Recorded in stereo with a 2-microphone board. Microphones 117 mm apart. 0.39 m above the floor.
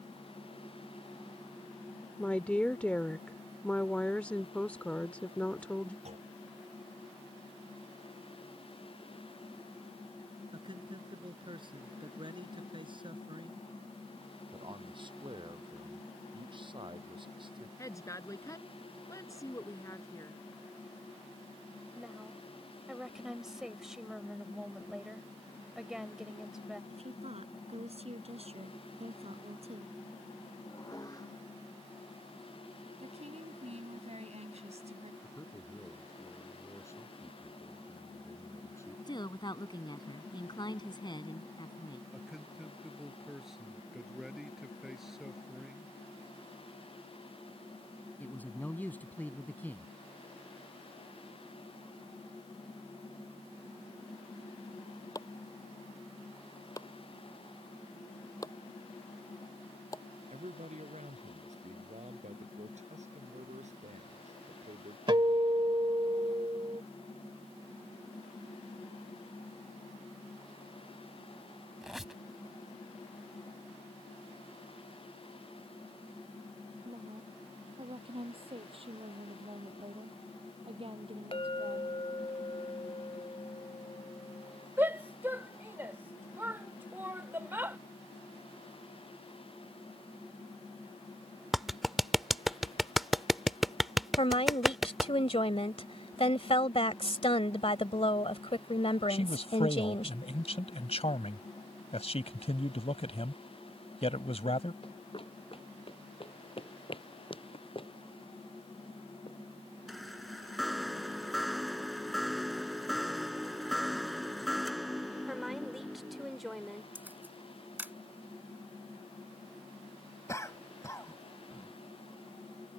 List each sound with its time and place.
2.2 s a woman speaking: 10° left (ahead or behind)
6.0 s a clunk: 70° right (ahead or behind)
10.5 s a man speaking: 45° right (ahead or behind)
14.5 s a man speaking: 45° right (ahead or behind)
17.8 s a woman speaking: 30° left (ahead or behind)
21.9 s a woman speaking: 5° right (ahead or behind)
26.9 s a woman speaking: 60° right (ahead or behind)
30.7 s dishes clattering: 30° left (ahead or behind)
33.0 s a woman speaking: 70° right (ahead or behind)
35.2 s a man speaking: 25° left (ahead or behind)
39.1 s a woman speaking: 40° left (ahead or behind)
42.1 s a man speaking: 5° right (ahead or behind)
48.2 s a man speaking: 15° left (ahead or behind)
55.1 s chopping: 30° left (ahead or behind)
60.3 s a man speaking: 80° right
65.1 s a guitar: 45° right (ahead or behind)
71.8 s a squeak: 5° right (ahead or behind)
76.8 s a woman speaking: 55° right (ahead or behind)
81.3 s a clink: 50° left (ahead or behind)
84.8 s a shout: 20° right (ahead or behind)
91.5 s a clap: centre (ahead or behind)
94.2 s a woman speaking: 55° left (ahead or behind)
99.1 s a man speaking: 60° left (ahead or behind)
104.8 s running footsteps: 55° left (ahead or behind); by 109.3 s 50° left (ahead or behind)
109.9 s a chime: centre (ahead or behind)
115.3 s a woman speaking: centre (ahead or behind)
117.0 s a camera shutter: 15° right (ahead or behind)
120.3 s a cough: 25° left (ahead or behind)